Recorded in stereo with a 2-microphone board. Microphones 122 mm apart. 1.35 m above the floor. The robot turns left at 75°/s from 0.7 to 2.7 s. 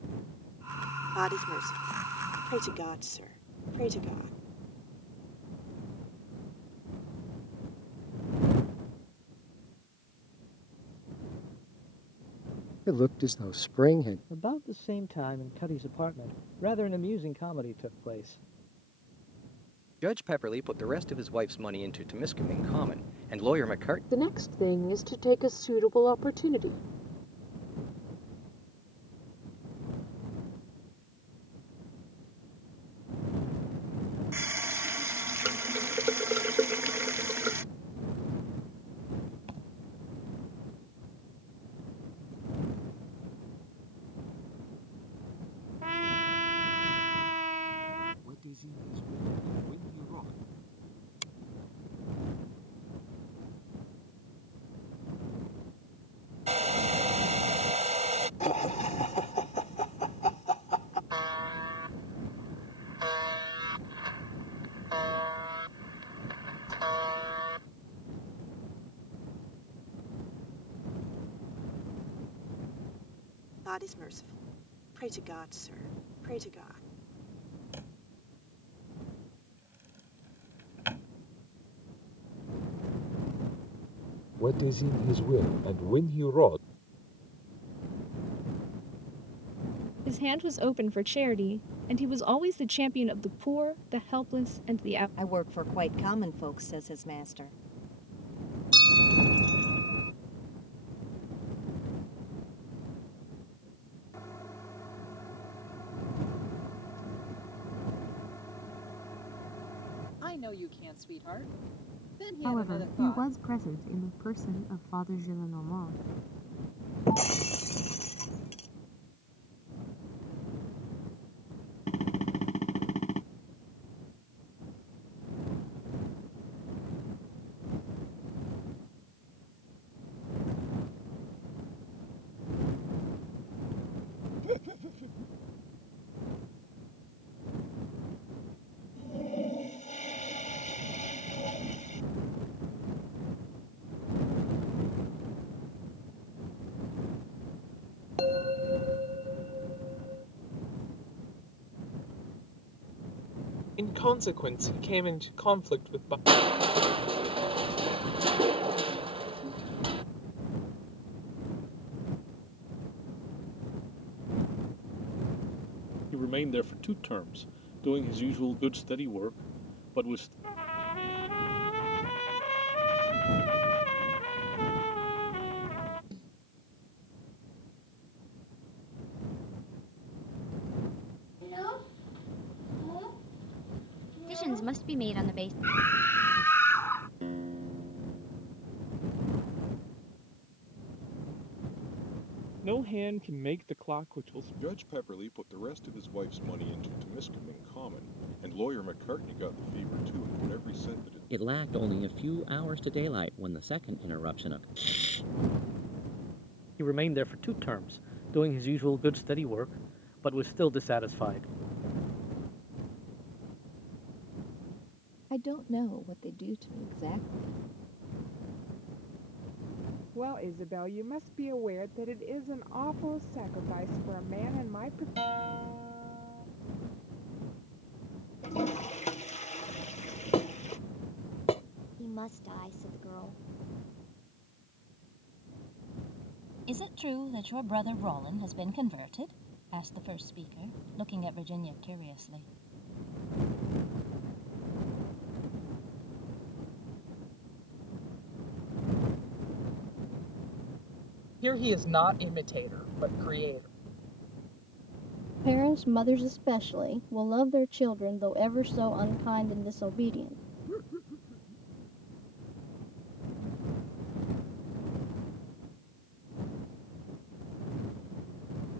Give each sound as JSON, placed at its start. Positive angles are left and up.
{"t": 1.1, "sound": "a woman speaking", "side_deg": -5}
{"t": 12.9, "sound": "a man speaking", "side_deg": 35}
{"t": 14.3, "sound": "a man speaking", "side_deg": 75}
{"t": 20.0, "sound": "a man speaking", "side_deg": -10}
{"t": 24.1, "sound": "a woman speaking", "side_deg": 35}
{"t": 34.3, "sound": "a running tap", "side_deg": -20}
{"t": 39.5, "sound": "a thud", "side_deg": -55}
{"t": 45.8, "sound": "a trumpet", "side_deg": -90}
{"t": 48.2, "sound": "a man speaking", "side_deg": -50}
{"t": 51.2, "sound": "a finger snap", "side_deg": 75}
{"t": 56.5, "sound": "a hair dryer", "side_deg": -65}
{"t": 58.4, "sound": "laughter", "side_deg": 75}
{"t": 61.1, "sound": "a buzzer", "side_deg": -35}
{"t": 66.7, "sound": "a bell", "side_deg": 30}
{"t": 73.7, "sound": "a woman speaking", "side_deg": 0}
{"t": 77.7, "sound": "a drawer", "side_deg": -20}
{"t": 84.4, "sound": "a man speaking", "side_deg": 50}
{"t": 90.1, "sound": "a woman speaking", "side_deg": -70}
{"t": 95.2, "sound": "a woman speaking", "side_deg": 70}
{"t": 98.7, "sound": "a bell", "side_deg": -40}
{"t": 104.1, "sound": "a microwave", "side_deg": 25}
{"t": 110.2, "sound": "a woman speaking", "side_deg": 40}
{"t": 112.4, "sound": "a woman speaking", "side_deg": 25}
{"t": 117.1, "sound": "breaking glass", "side_deg": 55}
{"t": 121.9, "sound": "a gunshot", "side_deg": 75}
{"t": 134.4, "sound": "laughter", "side_deg": -65}
{"t": 139.0, "sound": "a toilet flushing", "side_deg": 90}
{"t": 148.2, "sound": "a bell", "side_deg": -65}
{"t": 153.8, "sound": "a woman speaking", "side_deg": 60}
{"t": 156.3, "sound": "crushing", "side_deg": -45}
{"t": 166.1, "sound": "a man speaking", "side_deg": 65}
{"t": 170.4, "sound": "a trumpet", "side_deg": 65}
{"t": 176.1, "sound": "a snare drum", "side_deg": -40}
{"t": 181.4, "sound": "a child speaking", "side_deg": 45}
{"t": 184.3, "sound": "a woman speaking", "side_deg": 5}
{"t": 185.6, "sound": "a scream", "side_deg": 20}
{"t": 187.2, "sound": "a guitar", "side_deg": -75}
{"t": 192.6, "sound": "a woman speaking", "side_deg": -80}
{"t": 194.6, "sound": "a man speaking", "side_deg": 60}
{"t": 201.3, "sound": "a man speaking", "side_deg": -50}
{"t": 204.8, "sound": "a hiss", "side_deg": 70}
{"t": 206.8, "sound": "a man speaking", "side_deg": 20}
{"t": 215.3, "sound": "a woman speaking", "side_deg": 75}
{"t": 220.2, "sound": "a woman speaking", "side_deg": -70}
{"t": 225.2, "sound": "a guitar", "side_deg": -60}
{"t": 228.4, "sound": "a toilet flushing", "side_deg": 70}
{"t": 230.3, "sound": "dishes clattering", "side_deg": 60}
{"t": 232.0, "sound": "a woman speaking", "side_deg": 55}
{"t": 236.7, "sound": "a woman speaking", "side_deg": -50}
{"t": 251.4, "sound": "a woman speaking", "side_deg": -40}
{"t": 255.4, "sound": "a woman speaking", "side_deg": -55}
{"t": 260.7, "sound": "laughter", "side_deg": 25}